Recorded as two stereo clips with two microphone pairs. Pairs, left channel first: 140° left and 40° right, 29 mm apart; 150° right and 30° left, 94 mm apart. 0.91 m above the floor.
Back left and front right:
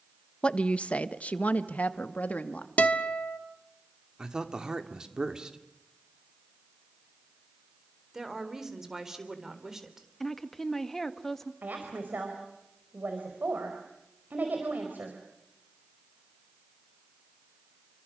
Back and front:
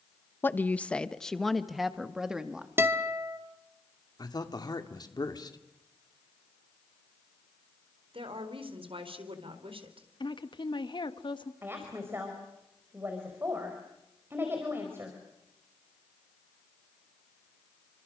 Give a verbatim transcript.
What do you say that she wanted to have her brother-in-law? I thought the heart must burst. There are reasons why she would not wish it. And I could pin my hair close. I ask myself, what is it for? And I get no answer.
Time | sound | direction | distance
0.4 | a woman speaking | 165° left | 1.0 m
2.8 | a guitar | 95° left | 1.6 m
4.2 | a man speaking | 105° right | 2.5 m
8.1 | a woman speaking | 35° left | 4 m
10.2 | a woman speaking | 145° right | 1.5 m
11.6 | a woman speaking | 35° right | 5 m